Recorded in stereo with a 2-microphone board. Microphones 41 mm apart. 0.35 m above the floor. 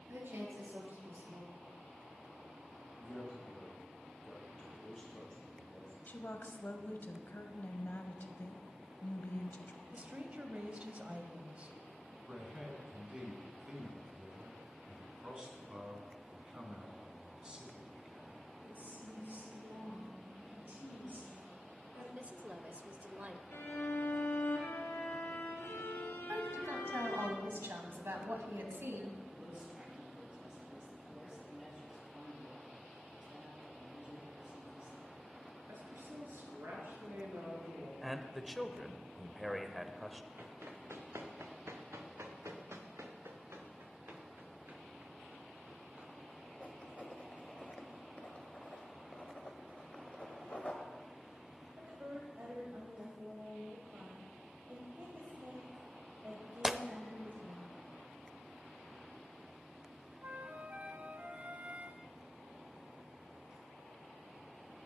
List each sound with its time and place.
0.1 s a woman speaking: 70° right (ahead or behind), 5.5 m
3.0 s a man speaking: 10° left (ahead or behind), 8.5 m
6.1 s a woman speaking: 50° left (ahead or behind), 1.6 m
9.9 s a woman speaking: 35° right (ahead or behind), 1.7 m
12.3 s a man speaking: 25° right (ahead or behind), 3.5 m
18.6 s a woman speaking: 50° right (ahead or behind), 8 m
22.1 s a woman speaking: 30° right (ahead or behind), 1.1 m
23.5 s a violin: 75° left (ahead or behind), 4 m
26.3 s a woman speaking: 65° right (ahead or behind), 2.5 m
29.4 s a man speaking: 20° right (ahead or behind), 7 m
35.7 s a woman speaking: 60° right (ahead or behind), 4.5 m
38.0 s a man speaking: centre (ahead or behind), 1.0 m
40.4 s running footsteps: 55° right (ahead or behind), 2.5 m; by 46.1 s 40° right (ahead or behind), 4 m
46.6 s writing: 30° left (ahead or behind), 1.8 m
51.8 s a woman speaking: 45° right (ahead or behind), 2 m
56.6 s tearing paper: 10° right (ahead or behind), 0.6 m
60.2 s a flute: 40° right (ahead or behind), 0.8 m